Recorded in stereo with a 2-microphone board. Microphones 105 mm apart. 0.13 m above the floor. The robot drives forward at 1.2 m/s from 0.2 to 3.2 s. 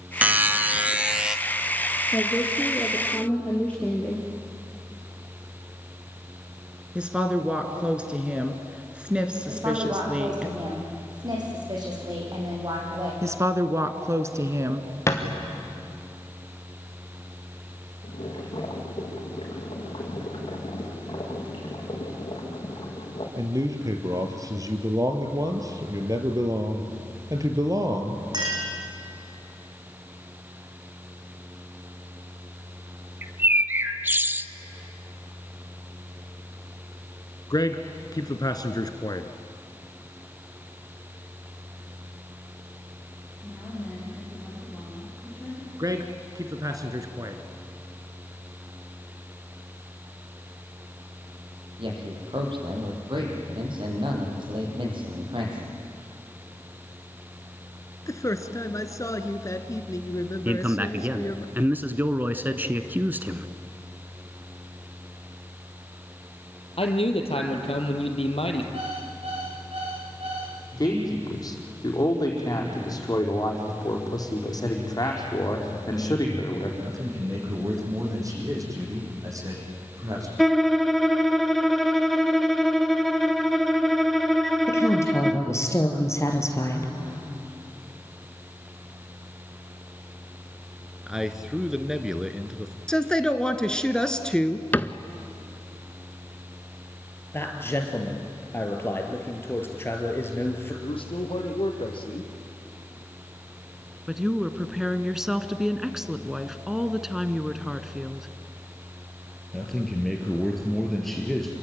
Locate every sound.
0.2 s a buzzer: 15° right (ahead or behind), 0.6 m; by 1.4 s 5° right (ahead or behind), 1.2 m
2.1 s a woman speaking: 20° left (ahead or behind), 2.0 m; by 4.3 s 10° left (ahead or behind), 3 m
7.0 s a woman speaking: 10° right (ahead or behind), 1.9 m
9.5 s a woman speaking: 40° right (ahead or behind), 9 m
13.2 s a woman speaking: 30° right (ahead or behind), 1.4 m
15.1 s a thud: 25° left (ahead or behind), 4 m
18.0 s boiling: 50° left (ahead or behind), 7.5 m
23.4 s a man speaking: 35° right (ahead or behind), 3 m
28.3 s a clink: 45° right (ahead or behind), 6.5 m
33.2 s a bird: 20° right (ahead or behind), 0.6 m
37.5 s a man speaking: 40° left (ahead or behind), 1.3 m
43.4 s a woman speaking: centre (ahead or behind), 9 m
45.8 s a man speaking: 35° right (ahead or behind), 1.7 m
51.8 s a man speaking: 50° right (ahead or behind), 5.5 m
58.1 s a man speaking: 30° left (ahead or behind), 1.8 m
60.5 s a man speaking: 20° right (ahead or behind), 1.1 m
66.8 s a man speaking: 70° left (ahead or behind), 3 m
68.7 s an alarm clock: 70° right (ahead or behind), 7.5 m
70.7 s a man speaking: 40° left (ahead or behind), 5 m
76.8 s a man speaking: 35° right (ahead or behind), 7.5 m
80.4 s a violin: centre (ahead or behind), 0.9 m
84.7 s a woman speaking: 25° left (ahead or behind), 3 m
91.1 s a man speaking: 5° right (ahead or behind), 1.4 m
92.9 s a woman speaking: 5° left (ahead or behind), 1.5 m
94.7 s a cupboard door: 20° left (ahead or behind), 0.6 m
97.3 s a man speaking: 20° left (ahead or behind), 3.5 m
100.8 s a man speaking: 60° left (ahead or behind), 4.5 m
104.1 s a woman speaking: 5° right (ahead or behind), 1.2 m
109.5 s a man speaking: centre (ahead or behind), 2.5 m